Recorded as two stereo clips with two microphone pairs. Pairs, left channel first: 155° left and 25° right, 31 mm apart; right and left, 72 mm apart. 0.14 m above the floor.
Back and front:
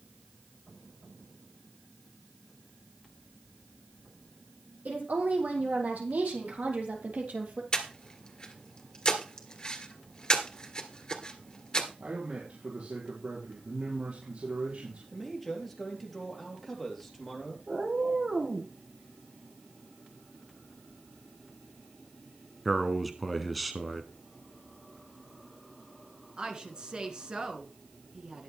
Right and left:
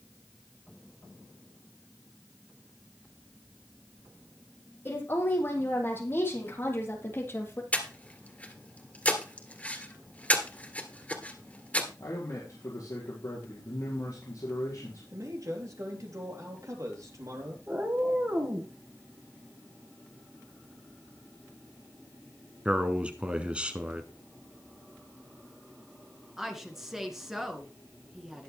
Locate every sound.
4.8 s a woman speaking: 35° right, 6.5 m
7.7 s breathing: 155° right, 1.9 m
12.0 s a man speaking: 60° right, 5 m
15.1 s a man speaking: 65° left, 3.5 m
17.7 s a cat meowing: 35° left, 4 m
22.6 s a man speaking: 60° left, 1.0 m
26.4 s a woman speaking: 10° left, 1.9 m